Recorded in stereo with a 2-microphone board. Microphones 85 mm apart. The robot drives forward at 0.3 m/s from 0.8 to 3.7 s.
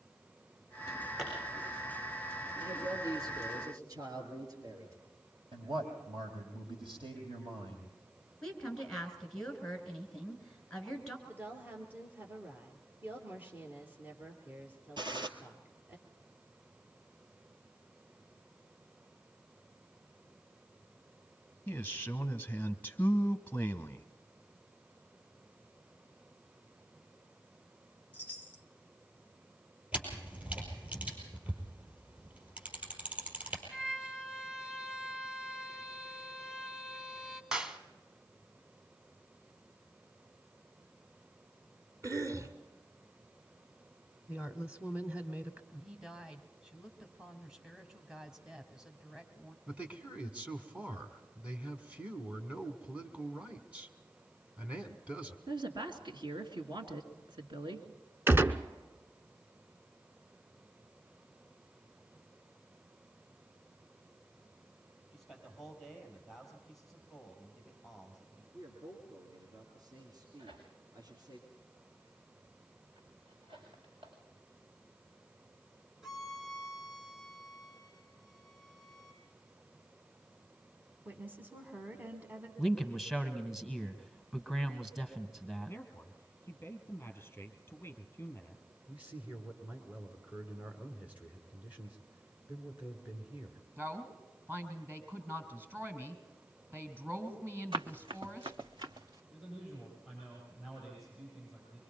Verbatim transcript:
I have read these stories as a child reads fairy. And what, Margaret, will be the state of your mind? We've come to ask if you have heard anything of your daughter. The Dullhamptons have arrived. The old Marchioness never appears till six o'clock. He has shown his hand too plainly. The artless woman had made a... He died. She looked upon her spiritual guide's death as a direct warning. But they carry it so far. They have few or no political rights. An ant doesn't. There's a basket here if you want it, said Billy. She spent the whole day and a thousand pieces of gold in giving alms. We are both going at about the same speed. I should say... Witnesses were heard and evidence... Lincoln was shouting in his ear, but Graham was deafened to that. Therefore, he begged the magistrate to wait a few minutes. We see here what might well have occurred in our own history had conditions been what they've been here. So, finding they could not destroy me, they drove me into this forest. It's unusual, I know, nowadays to do things like this.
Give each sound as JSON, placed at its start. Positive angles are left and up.
{"t": 1.2, "sound": "a pop", "side_deg": 0, "distance_m": 9.0}
{"t": 2.6, "sound": "a man speaking", "side_deg": -50, "distance_m": 4.5}
{"t": 5.5, "sound": "a man speaking", "side_deg": -75, "distance_m": 6.0}
{"t": 8.4, "sound": "a woman speaking", "side_deg": 5, "distance_m": 2.5}
{"t": 11.3, "sound": "a woman speaking", "side_deg": -20, "distance_m": 3.5}
{"t": 15.0, "sound": "a gunshot", "side_deg": -65, "distance_m": 1.5}
{"t": 21.7, "sound": "a man speaking", "side_deg": 20, "distance_m": 1.1}
{"t": 28.1, "sound": "a chime", "side_deg": 15, "distance_m": 1.2}
{"t": 29.9, "sound": "a camera shutter", "side_deg": -15, "distance_m": 5.0}
{"t": 33.7, "sound": "a violin", "side_deg": -10, "distance_m": 1.0}
{"t": 37.5, "sound": "a clap", "side_deg": -10, "distance_m": 1.2}
{"t": 42.0, "sound": "a cough", "side_deg": -40, "distance_m": 1.9}
{"t": 44.3, "sound": "a woman speaking", "side_deg": -15, "distance_m": 1.0}
{"t": 45.7, "sound": "a woman speaking", "side_deg": -5, "distance_m": 1.6}
{"t": 49.7, "sound": "a man speaking", "side_deg": -15, "distance_m": 1.8}
{"t": 55.5, "sound": "a woman speaking", "side_deg": -65, "distance_m": 2.5}
{"t": 58.3, "sound": "a gunshot", "side_deg": -30, "distance_m": 0.7}
{"t": 65.1, "sound": "a man speaking", "side_deg": 5, "distance_m": 5.5}
{"t": 68.5, "sound": "a man speaking", "side_deg": -50, "distance_m": 3.5}
{"t": 70.4, "sound": "tearing paper", "side_deg": -80, "distance_m": 7.0}
{"t": 76.0, "sound": "a violin", "side_deg": -5, "distance_m": 4.5}
{"t": 81.0, "sound": "a woman speaking", "side_deg": -20, "distance_m": 1.6}
{"t": 82.6, "sound": "a man speaking", "side_deg": 0, "distance_m": 1.6}
{"t": 85.7, "sound": "a man speaking", "side_deg": 25, "distance_m": 2.0}
{"t": 88.9, "sound": "a man speaking", "side_deg": -15, "distance_m": 3.0}
{"t": 93.8, "sound": "a woman speaking", "side_deg": -25, "distance_m": 2.5}
{"t": 97.7, "sound": "running footsteps", "side_deg": -70, "distance_m": 0.9}
{"t": 99.3, "sound": "a man speaking", "side_deg": -5, "distance_m": 8.0}